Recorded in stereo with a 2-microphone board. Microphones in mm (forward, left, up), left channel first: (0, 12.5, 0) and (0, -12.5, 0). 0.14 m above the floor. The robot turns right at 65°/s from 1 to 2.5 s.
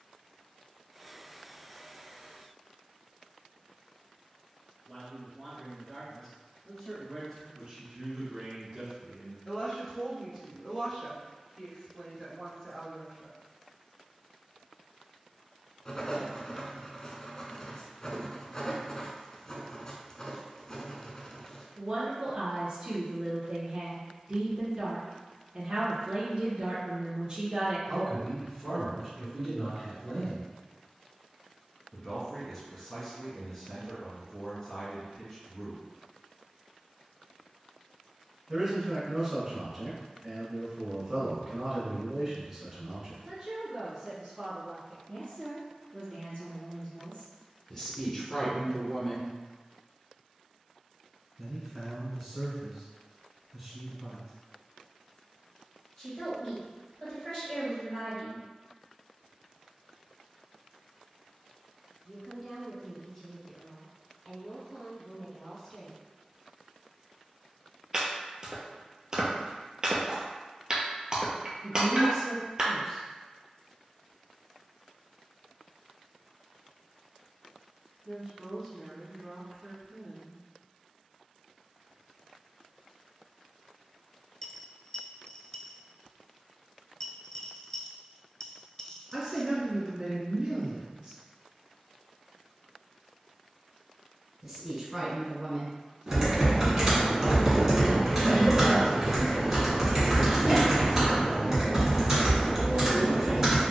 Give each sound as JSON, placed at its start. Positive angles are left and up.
{"t": 4.9, "sound": "a man speaking", "side_deg": 0, "distance_m": 1.4}
{"t": 7.5, "sound": "a man speaking", "side_deg": -40, "distance_m": 1.2}
{"t": 9.4, "sound": "a woman speaking", "side_deg": 5, "distance_m": 1.8}
{"t": 15.8, "sound": "writing", "side_deg": 25, "distance_m": 0.6}
{"t": 21.8, "sound": "a woman speaking", "side_deg": -25, "distance_m": 1.3}
{"t": 27.9, "sound": "a man speaking", "side_deg": 0, "distance_m": 1.6}
{"t": 31.9, "sound": "a man speaking", "side_deg": 20, "distance_m": 1.4}
{"t": 38.5, "sound": "a man speaking", "side_deg": -20, "distance_m": 1.4}
{"t": 43.2, "sound": "a woman speaking", "side_deg": -25, "distance_m": 1.1}
{"t": 45.1, "sound": "a woman speaking", "side_deg": 25, "distance_m": 1.8}
{"t": 47.7, "sound": "a woman speaking", "side_deg": 15, "distance_m": 1.3}
{"t": 51.4, "sound": "a man speaking", "side_deg": -5, "distance_m": 1.1}
{"t": 56.0, "sound": "a woman speaking", "side_deg": 30, "distance_m": 2.0}
{"t": 62.0, "sound": "a woman speaking", "side_deg": 10, "distance_m": 1.0}
{"t": 67.9, "sound": "chopping", "side_deg": -30, "distance_m": 0.8}
{"t": 71.6, "sound": "a woman speaking", "side_deg": -20, "distance_m": 1.1}
{"t": 78.0, "sound": "a woman speaking", "side_deg": -15, "distance_m": 1.2}
{"t": 84.4, "sound": "a dropped coin", "side_deg": 20, "distance_m": 0.6}
{"t": 89.1, "sound": "a woman speaking", "side_deg": -30, "distance_m": 1.4}
{"t": 94.4, "sound": "a woman speaking", "side_deg": -10, "distance_m": 1.0}
{"t": 96.1, "sound": "typing on a keyboard", "side_deg": -20, "distance_m": 1.4}